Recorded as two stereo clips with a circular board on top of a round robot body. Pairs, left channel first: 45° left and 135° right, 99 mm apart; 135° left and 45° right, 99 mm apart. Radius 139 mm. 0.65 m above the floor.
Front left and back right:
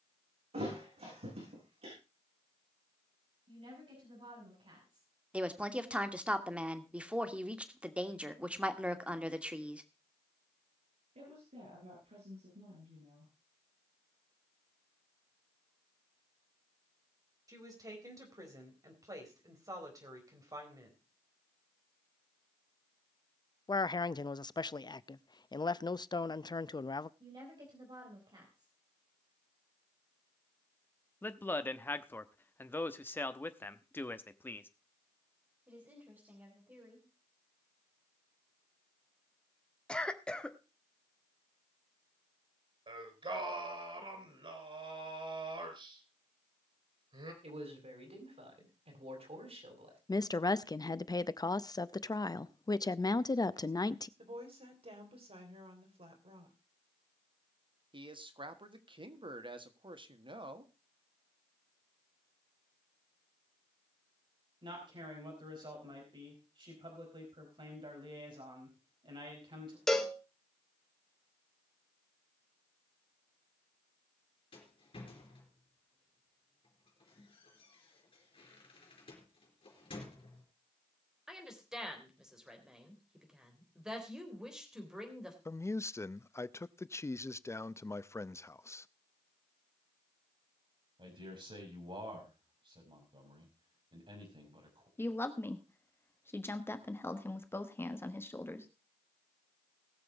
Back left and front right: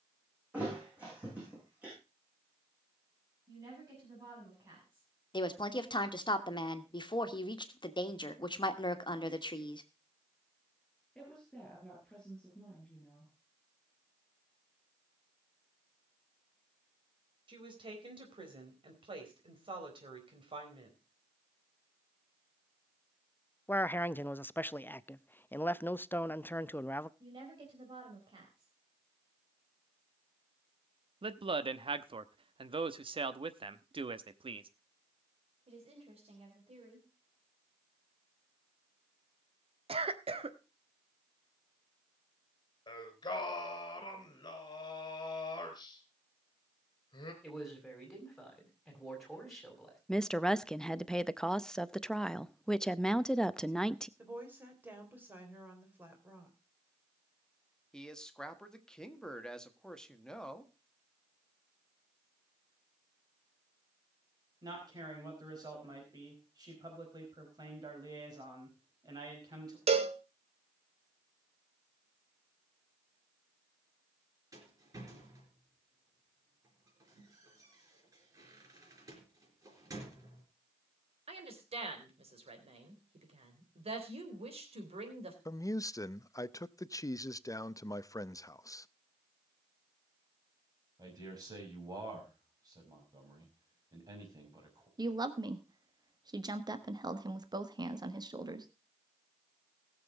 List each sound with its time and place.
0.5 s a thud: 120° right, 8.5 m
3.5 s a woman speaking: 105° right, 7.5 m
5.3 s a woman speaking: 150° left, 1.6 m
11.2 s a woman speaking: 140° right, 9.5 m
17.5 s a woman speaking: 80° right, 4 m
23.7 s a man speaking: 70° left, 0.6 m
27.2 s a woman speaking: 85° right, 3 m
31.2 s a man speaking: 20° right, 1.1 m
35.7 s a woman speaking: 65° right, 4.5 m
39.9 s a cough: 35° right, 1.3 m
42.9 s singing: 175° right, 2 m
47.4 s a man speaking: 135° right, 5.5 m
50.1 s a woman speaking: 55° left, 0.8 m
54.2 s a woman speaking: 115° right, 3.5 m
57.9 s a man speaking: 145° right, 1.6 m
64.6 s a man speaking: 95° right, 4.5 m
69.9 s a cowbell: 40° right, 1.9 m
74.5 s a rattle: 10° left, 4 m
81.3 s a woman speaking: 50° right, 4 m
85.5 s a man speaking: 95° left, 0.6 m
91.0 s a man speaking: 95° right, 5.5 m
95.0 s a woman speaking: 15° right, 1.5 m